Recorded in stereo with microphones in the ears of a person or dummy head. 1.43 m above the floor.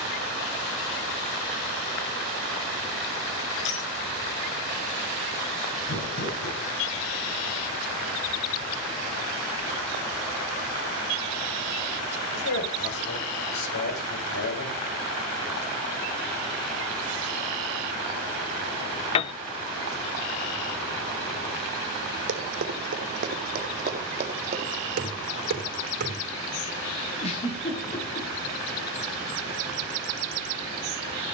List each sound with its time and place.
3.6 s crushing: 75° left (ahead or behind), 6.5 m
5.8 s crumpling: 55° left (ahead or behind), 6 m
12.3 s a man speaking: 85° left, 5.5 m
19.1 s a piano: 30° left (ahead or behind), 0.5 m
22.3 s running footsteps: 65° right (ahead or behind), 3.5 m; by 24.9 s 40° right (ahead or behind), 3.5 m
25.0 s knocking: 50° right (ahead or behind), 3.5 m
27.2 s a giggle: 30° left (ahead or behind), 6.5 m